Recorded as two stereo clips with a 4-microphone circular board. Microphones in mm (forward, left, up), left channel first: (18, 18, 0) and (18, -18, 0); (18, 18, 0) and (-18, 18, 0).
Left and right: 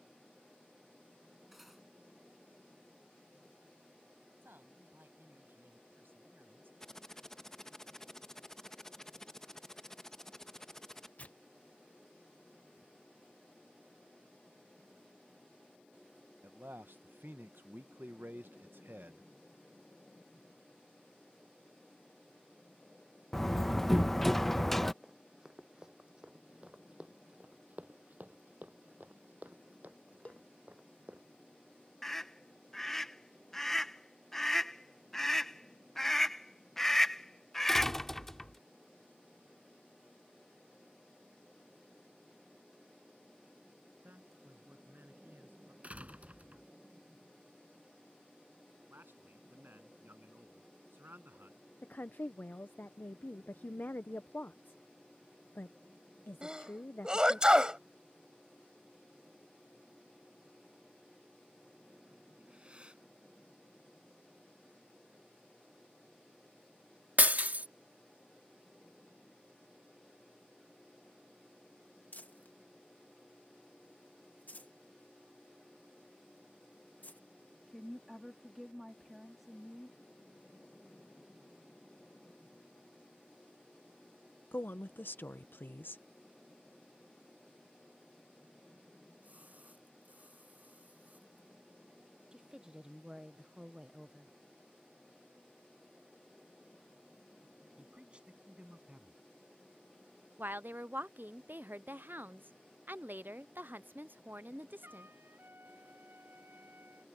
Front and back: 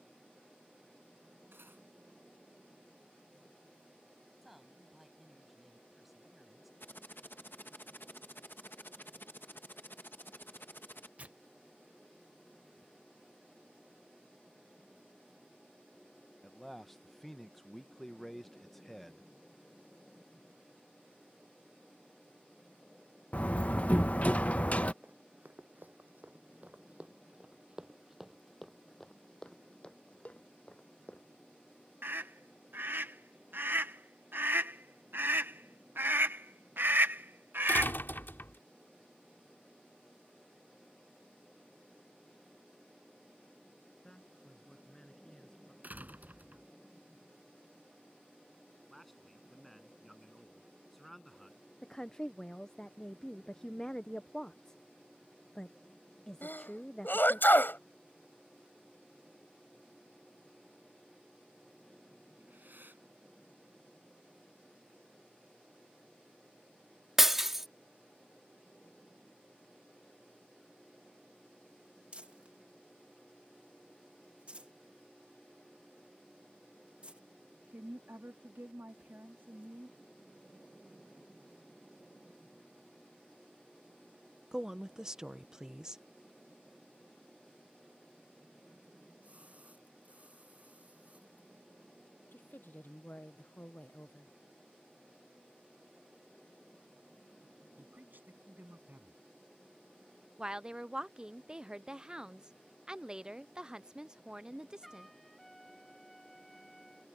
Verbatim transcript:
Some, by energy and perseverance, At last, the phoenix weakly raised its head. The country wails that may be, but humanity applauds. But is it true that the Can you ever forgive my parents and me? Go on with the story, please. She fidgeted and worried the whole way over. They preached the kingdom of heaven. While they were walking, they heard the hounds, and later the huntsman's horn in the distance.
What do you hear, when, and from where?
1.5 s cutlery clinking: 175° right
4.4 s a woman speaking: 95° right
6.8 s typing on a keyboard: 15° left
11.2 s tearing paper: 135° left
16.4 s a man speaking: 85° right
23.3 s a door slam: 10° left
25.0 s running footsteps: 165° right; by 31.2 s 45° right
30.2 s a cowbell: 40° left
32.0 s a scream: 170° left
37.7 s a door slam: 10° left
44.0 s a man speaking: 75° right
45.8 s a door slam: 140° right
48.9 s a man speaking: 85° right
51.8 s a woman speaking: 70° left
56.4 s a sneeze: 25° right
62.4 s breathing: 150° right
67.2 s breaking glass: 100° right
72.1 s crumpling: 125° left
77.7 s a woman speaking: 175° right
84.5 s a woman speaking: 110° left
89.2 s a splash: 130° right
92.3 s a woman speaking: 20° right
97.8 s a man speaking: 150° right
100.4 s a woman speaking: 110° right
104.8 s a trumpet: 85° right